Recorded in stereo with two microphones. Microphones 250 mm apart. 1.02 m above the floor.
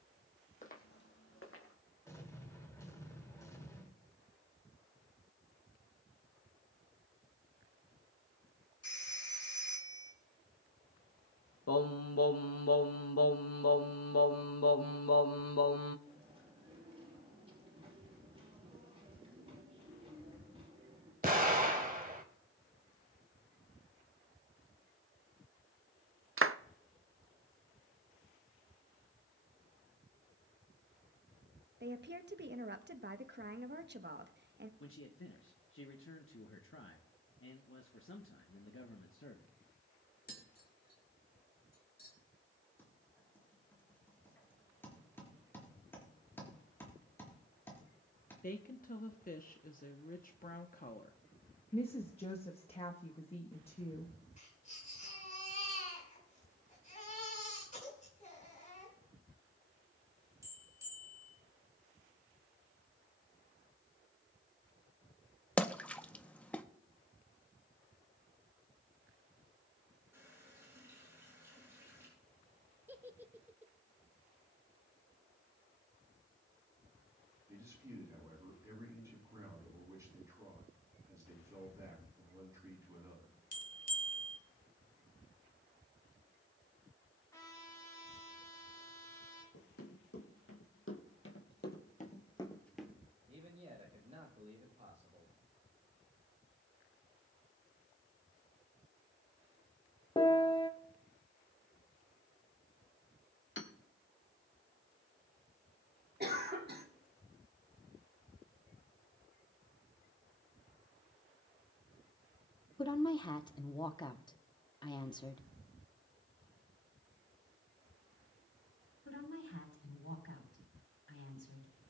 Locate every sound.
0.6 s footsteps: 30° left (ahead or behind), 1.5 m; by 1.8 s 65° left (ahead or behind), 2.5 m
2.0 s an explosion: 10° left (ahead or behind), 3 m
8.8 s a phone ringing: 75° left (ahead or behind), 5.5 m
11.7 s singing: 75° left (ahead or behind), 0.6 m
16.1 s chewing: 25° right (ahead or behind), 5.5 m
21.2 s an explosion: 35° right (ahead or behind), 1.3 m
26.4 s a clap: 60° right (ahead or behind), 0.5 m
31.8 s a woman speaking: 45° right (ahead or behind), 0.9 m
34.8 s a man speaking: 55° left (ahead or behind), 1.0 m
40.3 s tapping: 40° left (ahead or behind), 3.5 m
42.8 s typing on a keyboard: 10° left (ahead or behind), 4 m
48.4 s a woman speaking: 35° left (ahead or behind), 0.7 m
51.7 s a woman speaking: 25° left (ahead or behind), 1.0 m
54.4 s a baby crying: 30° left (ahead or behind), 5.5 m
60.4 s a bell: 10° right (ahead or behind), 7 m
65.6 s a splash: 5° left (ahead or behind), 0.7 m
70.1 s a running tap: 10° right (ahead or behind), 7.5 m
72.9 s a giggle: 10° right (ahead or behind), 0.8 m
77.5 s a man speaking: 10° right (ahead or behind), 7.5 m
83.5 s a bell: 75° left (ahead or behind), 0.8 m
87.3 s a trumpet: 10° left (ahead or behind), 5.5 m
89.5 s running footsteps: 70° left (ahead or behind), 3.5 m; by 93.0 s 10° right (ahead or behind), 1.5 m
93.3 s a man speaking: 25° right (ahead or behind), 4 m
100.2 s a piano: 20° left (ahead or behind), 0.7 m
103.6 s hammering: 50° left (ahead or behind), 1.6 m
106.2 s a cough: 40° right (ahead or behind), 2 m
112.8 s a woman speaking: 15° left (ahead or behind), 0.7 m
119.0 s a woman speaking: 65° left (ahead or behind), 6.5 m